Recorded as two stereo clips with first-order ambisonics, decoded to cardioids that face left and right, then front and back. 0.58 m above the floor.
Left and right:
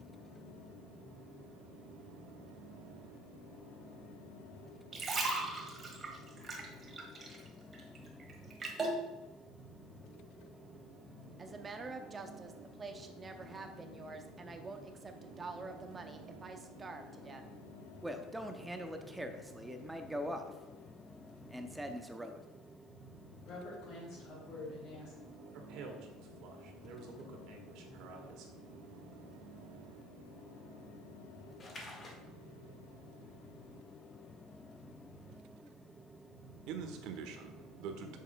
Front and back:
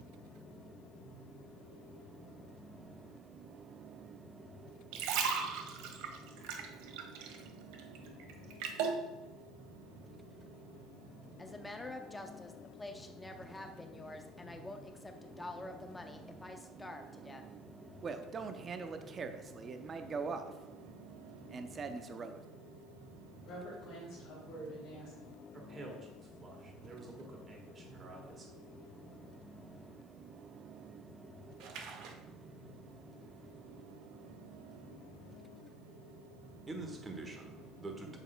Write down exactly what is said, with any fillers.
As a matter of justice, the place should never have been yours, and I won't accept a dollar of the money if I starve to death. Well, don't handle it carelessly. It might go off. And sadness arose. Robert glanced upward and asked. Her pale cheeks flushed. There was a look of anguish in her eyes. In this condition, the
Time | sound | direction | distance
4.9 | a splash | 165° right | 1.5 m
11.4 | a woman speaking | 60° right | 0.6 m
18.0 | a man speaking | 165° right | 0.6 m
23.4 | a woman speaking | 40° left | 3.5 m
25.5 | a man speaking | 110° right | 1.7 m
31.6 | a splash | 155° left | 1.4 m
36.7 | a man speaking | 105° right | 1.3 m